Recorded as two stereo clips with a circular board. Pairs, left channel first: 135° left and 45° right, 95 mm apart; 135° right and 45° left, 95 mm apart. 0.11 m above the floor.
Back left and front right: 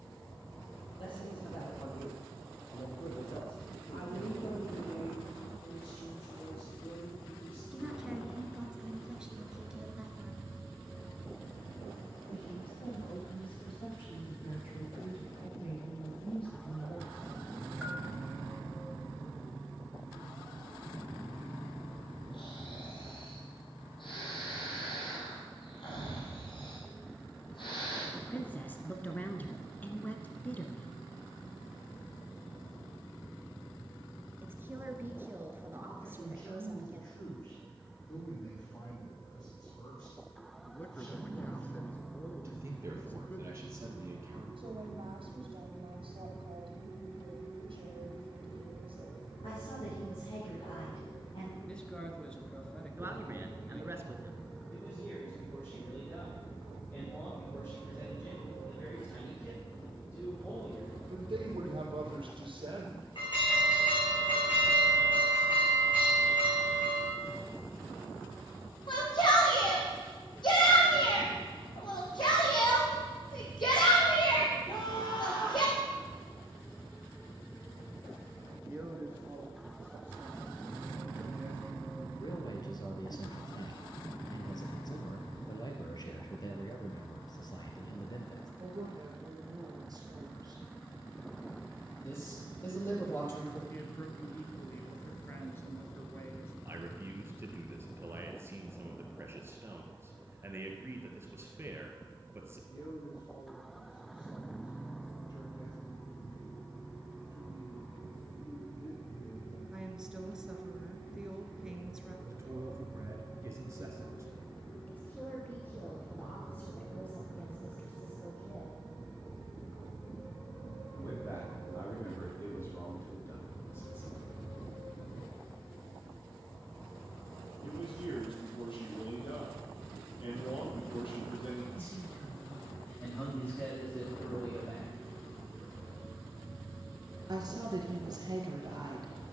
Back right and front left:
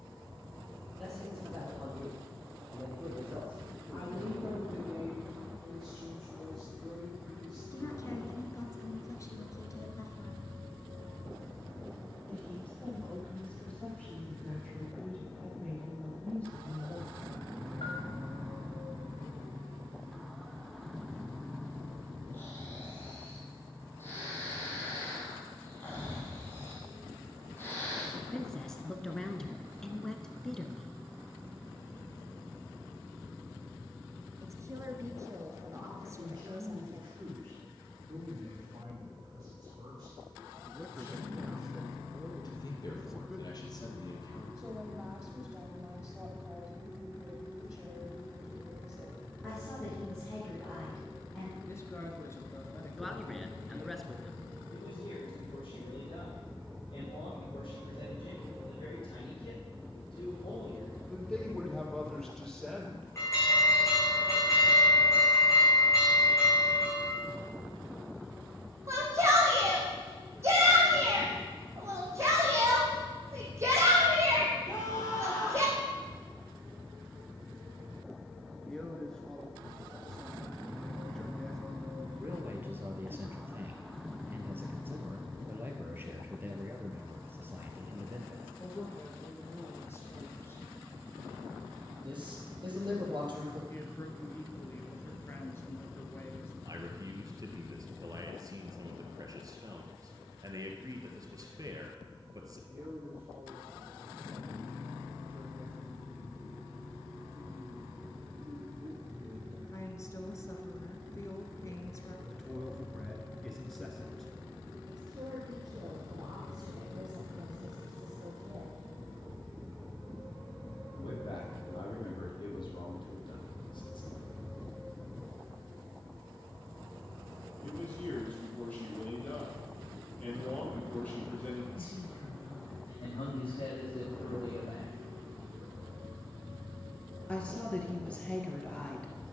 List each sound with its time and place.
1.0 s a man speaking: 135° left, 4 m; by 4.7 s 115° left, 6 m
3.9 s a woman speaking: 140° left, 5.5 m
7.7 s a woman speaking: 120° right, 1.8 m
12.3 s a woman speaking: 150° left, 5 m
17.8 s a bell: 125° right, 2.5 m
22.3 s snoring: 160° left, 4.5 m
28.1 s a woman speaking: 155° left, 1.1 m
34.4 s a woman speaking: 10° left, 1.5 m
36.0 s a man speaking: 90° left, 5.5 m
40.7 s a man speaking: 120° left, 1.1 m
42.4 s a man speaking: 105° right, 2.5 m
44.6 s a woman speaking: 35° right, 3.5 m
49.4 s a woman speaking: 140° left, 6.5 m
51.7 s a man speaking: 155° right, 1.8 m
53.0 s a man speaking: 50° right, 1.3 m
54.7 s a man speaking: 160° right, 5 m
61.1 s a man speaking: 50° right, 3 m
63.1 s an alarm: 165° left, 6.5 m
68.9 s a shout: 100° left, 4.5 m
74.7 s a scream: 170° left, 4.5 m
78.7 s a man speaking: 60° right, 1.4 m
82.2 s a man speaking: 105° left, 2.5 m
88.6 s a woman speaking: 80° right, 2.5 m
92.0 s a man speaking: 75° left, 3.5 m
93.7 s a man speaking: straight behind, 1.8 m
96.7 s a man speaking: 10° left, 1.9 m
102.7 s a man speaking: 105° left, 3 m
109.7 s a woman speaking: 120° right, 1.6 m
112.2 s a man speaking: 55° right, 1.4 m
114.9 s a woman speaking: 70° left, 2.5 m
120.9 s a man speaking: 165° right, 3.5 m
127.6 s a man speaking: 150° left, 4 m
131.7 s a man speaking: 155° right, 6 m
137.3 s a woman speaking: 65° right, 2.5 m